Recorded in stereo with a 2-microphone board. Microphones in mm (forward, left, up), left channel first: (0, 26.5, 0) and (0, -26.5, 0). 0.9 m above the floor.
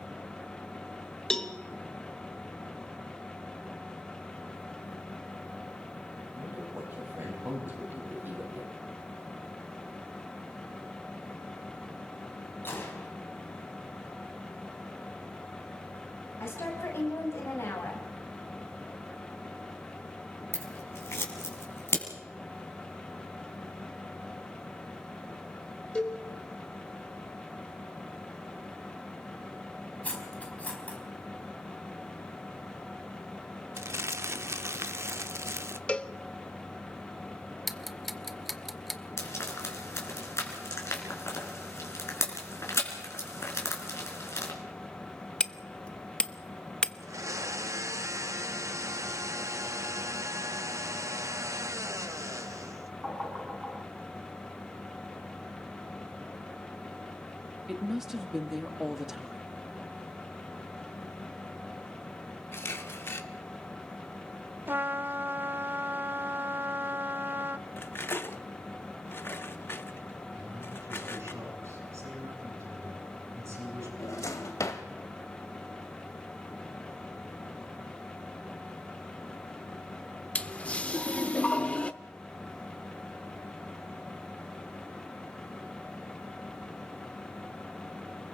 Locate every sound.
1.3 s a cowbell: 10° left (ahead or behind), 1.4 m
6.3 s a man speaking: 40° right (ahead or behind), 6.5 m
12.7 s a gunshot: 40° left (ahead or behind), 4 m
16.4 s a woman speaking: 45° left (ahead or behind), 6 m
20.5 s scissors: 50° left (ahead or behind), 5 m
25.9 s a cowbell: 20° left (ahead or behind), 3.5 m
30.0 s cutlery clinking: 25° left (ahead or behind), 3.5 m
33.8 s crumpling: 55° right (ahead or behind), 0.7 m
35.9 s a cowbell: 20° left (ahead or behind), 0.9 m
37.7 s ticking: centre (ahead or behind), 1.1 m
39.2 s frying: 55° left (ahead or behind), 4.5 m
45.4 s hammering: 15° left (ahead or behind), 0.8 m
47.0 s a blender: 70° right (ahead or behind), 0.8 m
53.0 s knocking: 5° right (ahead or behind), 8.5 m
57.7 s a woman speaking: 10° right (ahead or behind), 1.7 m
62.5 s a camera shutter: 45° left (ahead or behind), 1.6 m
64.7 s a trumpet: 40° right (ahead or behind), 0.7 m
67.8 s cutlery clinking: 40° left (ahead or behind), 0.8 m
70.3 s a man speaking: 60° right (ahead or behind), 8.5 m
74.0 s a drawer: 70° left (ahead or behind), 1.9 m
80.3 s a toilet flushing: 25° left (ahead or behind), 0.8 m